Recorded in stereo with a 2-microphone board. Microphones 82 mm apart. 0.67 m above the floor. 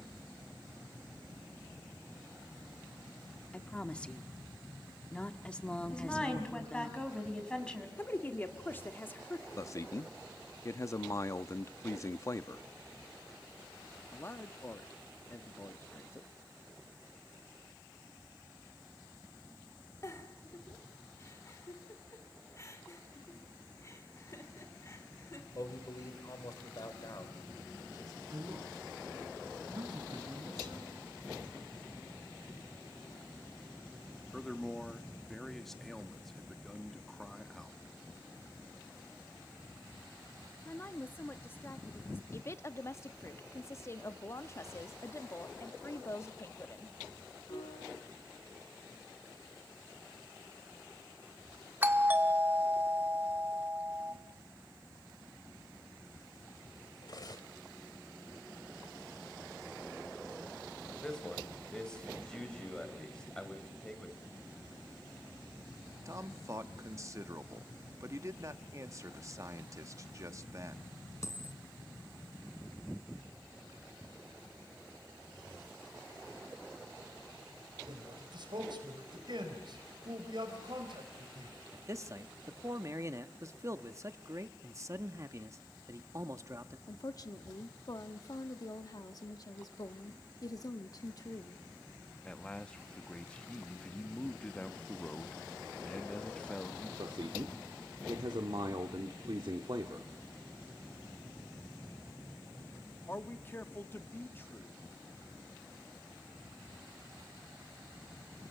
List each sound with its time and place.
3.5 s a woman speaking: 10° left (ahead or behind), 1.3 m
5.9 s a woman speaking: 10° left (ahead or behind), 4 m
8.0 s a woman speaking: 25° left (ahead or behind), 1.3 m
9.6 s a man speaking: 35° left (ahead or behind), 0.7 m
14.1 s a man speaking: 30° left (ahead or behind), 0.8 m
20.0 s a giggle: 35° left (ahead or behind), 2.5 m
25.6 s a man speaking: 45° left (ahead or behind), 2.5 m
28.3 s a man speaking: 45° right (ahead or behind), 6.5 m
34.3 s a man speaking: 5° left (ahead or behind), 1.3 m
40.6 s a woman speaking: 25° left (ahead or behind), 1.0 m
42.3 s a woman speaking: 35° left (ahead or behind), 0.7 m
47.5 s a piano: 65° left (ahead or behind), 8 m
51.8 s a doorbell: 25° right (ahead or behind), 1.8 m
57.0 s cutlery clinking: 50° left (ahead or behind), 2 m
60.9 s a man speaking: 10° left (ahead or behind), 3 m
66.0 s a man speaking: 40° right (ahead or behind), 1.0 m
71.2 s a dropped coin: 35° left (ahead or behind), 2.5 m
77.9 s a man speaking: 65° right (ahead or behind), 4 m
81.7 s a man speaking: 40° right (ahead or behind), 1.2 m
86.9 s a woman speaking: 45° left (ahead or behind), 1.1 m
92.2 s a man speaking: 10° left (ahead or behind), 0.6 m
97.0 s a man speaking: 60° right (ahead or behind), 1.3 m
103.1 s a man speaking: 25° left (ahead or behind), 0.9 m